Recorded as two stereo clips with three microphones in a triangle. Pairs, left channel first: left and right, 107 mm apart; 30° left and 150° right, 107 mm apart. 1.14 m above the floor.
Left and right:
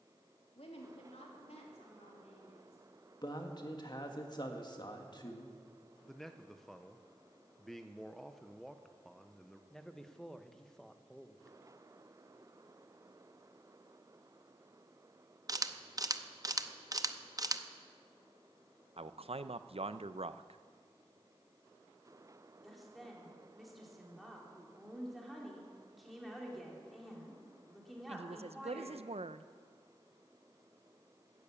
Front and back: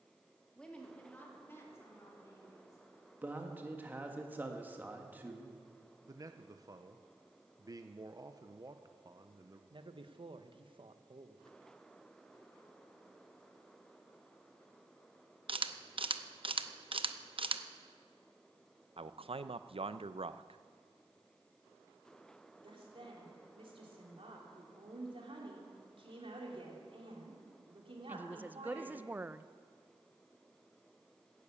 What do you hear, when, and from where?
0.6 s a woman speaking: 115° left, 2.5 m; by 2.8 s 85° left, 4.5 m
3.2 s a man speaking: 140° left, 1.7 m
6.1 s a man speaking: 175° left, 0.6 m
9.7 s a man speaking: 175° left, 0.9 m
15.5 s a camera shutter: 140° right, 0.7 m
19.0 s a man speaking: 120° right, 0.5 m
22.6 s a woman speaking: straight behind, 3.5 m
28.1 s a woman speaking: 75° right, 0.5 m